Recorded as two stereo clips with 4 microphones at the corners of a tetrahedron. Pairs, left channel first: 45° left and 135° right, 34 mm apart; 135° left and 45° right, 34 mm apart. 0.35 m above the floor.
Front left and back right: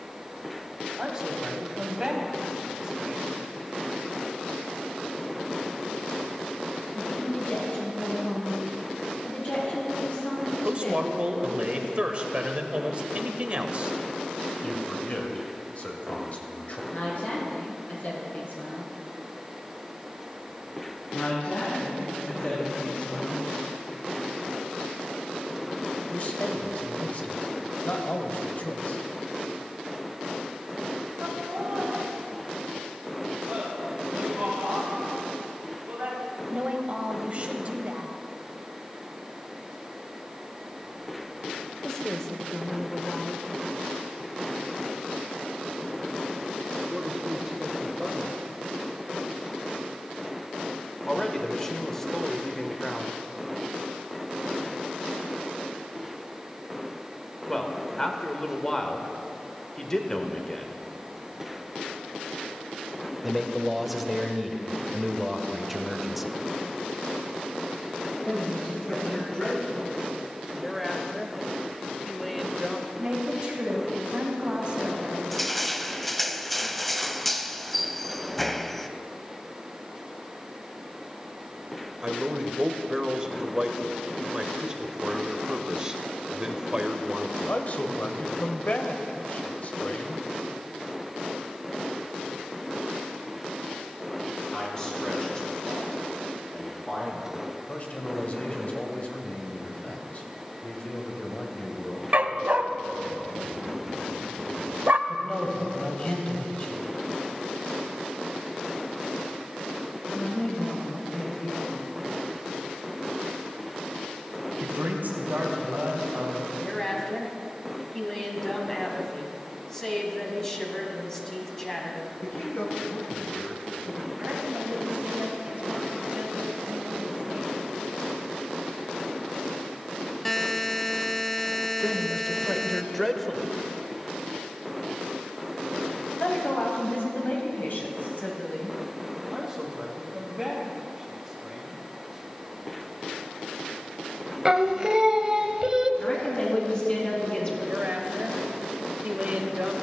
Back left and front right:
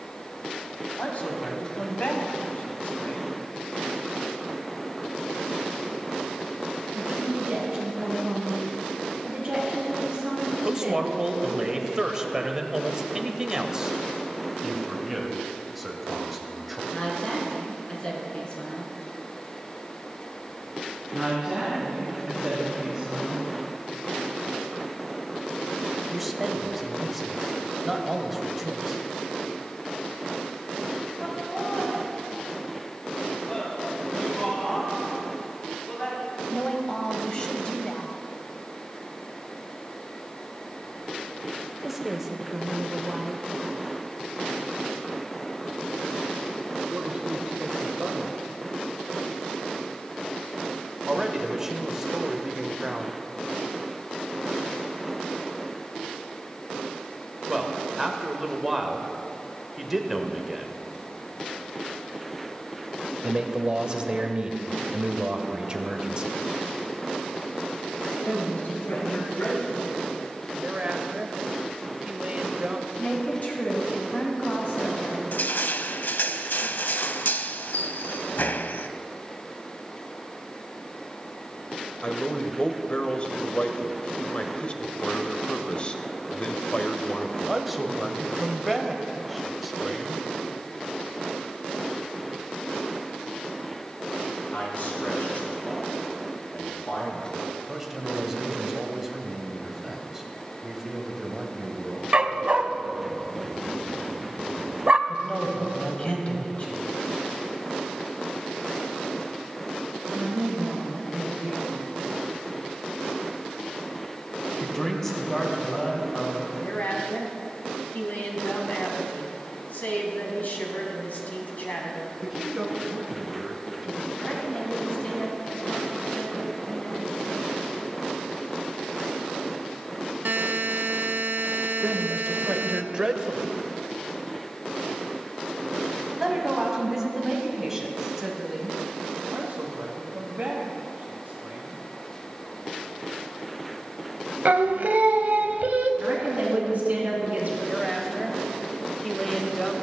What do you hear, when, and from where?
1.0 s a man speaking: 165° left, 2.5 m
6.9 s a woman speaking: 15° left, 6 m
10.7 s a man speaking: 100° right, 1.2 m
14.6 s a man speaking: 45° left, 2 m
16.9 s a woman speaking: 80° left, 4.5 m
21.1 s a woman speaking: 35° left, 4 m
26.1 s a man speaking: 40° left, 1.4 m
31.2 s laughter: 155° right, 2.5 m
36.5 s a woman speaking: 170° right, 1.8 m
41.8 s a woman speaking: 20° left, 1.0 m
46.9 s a man speaking: 40° right, 1.6 m
51.1 s a man speaking: straight ahead, 1.2 m
57.5 s a man speaking: 20° left, 1.2 m
63.2 s a man speaking: 45° right, 1.1 m
68.2 s a man speaking: 110° left, 5 m
70.6 s a woman speaking: 40° right, 1.2 m
73.0 s a woman speaking: 170° left, 3.5 m
75.3 s crushing: 135° left, 0.5 m
82.0 s a man speaking: 170° left, 1.1 m
87.5 s a man speaking: 45° left, 1.2 m
94.5 s a man speaking: 115° left, 4.5 m
97.7 s a man speaking: 30° left, 2.0 m
102.1 s a dog barking: 95° right, 0.7 m
105.1 s a man speaking: 95° left, 2 m
110.1 s a woman speaking: straight ahead, 5 m
114.6 s a man speaking: 150° right, 2.5 m
116.6 s a woman speaking: 120° left, 2.5 m
122.2 s a man speaking: 35° left, 3 m
124.2 s a woman speaking: 175° right, 3 m
130.2 s a buzzer: 30° right, 0.6 m
131.8 s a man speaking: 30° right, 0.9 m
136.2 s a woman speaking: 30° left, 2.5 m
139.3 s a man speaking: 50° right, 2 m
144.4 s singing: 65° right, 0.6 m
146.0 s a woman speaking: 10° right, 4 m
147.6 s a woman speaking: 145° right, 1.6 m